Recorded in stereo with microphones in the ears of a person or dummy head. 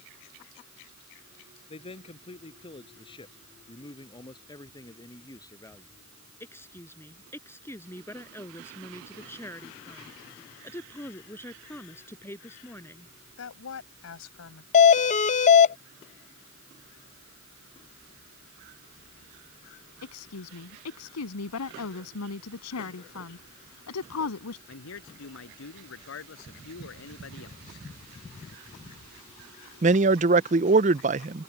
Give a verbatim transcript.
They then completely pillaged the ship, removing almost everything of any use or value. Excuse me, excuse me, but I owe this money to the charity fund. A deposit which I promised to pay this morning. That what? Asked Kermit. Excuse me, excuse me, but I owe this money to the charity fund. A deposit which... I'm here to do my duty regardless of you or anybody else. Many are directly ordered by him,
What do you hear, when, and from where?
1.7 s a man speaking: 35° left (ahead or behind); by 5.9 s 15° left (ahead or behind)
6.4 s a woman speaking: 15° left (ahead or behind)
13.4 s a woman speaking: 65° left (ahead or behind)
14.7 s a doorbell: 30° left (ahead or behind)
20.0 s a woman speaking: 85° left
24.7 s a man speaking: 60° left (ahead or behind)
29.8 s a man speaking: 35° right (ahead or behind)